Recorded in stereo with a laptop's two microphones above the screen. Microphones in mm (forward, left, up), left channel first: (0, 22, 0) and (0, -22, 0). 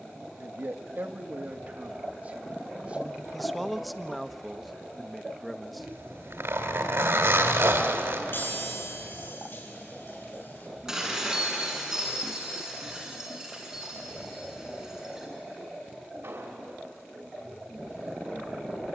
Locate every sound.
0.4 s a man speaking: 65° right (ahead or behind), 1.3 m; by 3.2 s 30° right (ahead or behind), 2.5 m
3.3 s a man speaking: centre (ahead or behind), 1.2 m
5.8 s a zipper: 80° right, 1.9 m
8.3 s a chime: 50° left (ahead or behind), 6.5 m
10.9 s dishes clattering: 15° right (ahead or behind), 7 m
16.2 s an explosion: 80° right, 3 m